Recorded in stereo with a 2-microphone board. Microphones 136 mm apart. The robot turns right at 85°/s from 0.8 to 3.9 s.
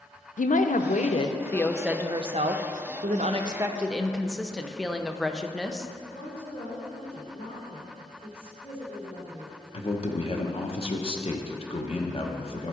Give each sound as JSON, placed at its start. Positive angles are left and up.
{"t": 0.4, "sound": "a woman speaking", "azimuth_deg": 95, "distance_m": 0.6}
{"t": 6.1, "sound": "a woman speaking", "side_deg": 55, "distance_m": 3.0}
{"t": 9.7, "sound": "a man speaking", "side_deg": 45, "distance_m": 0.9}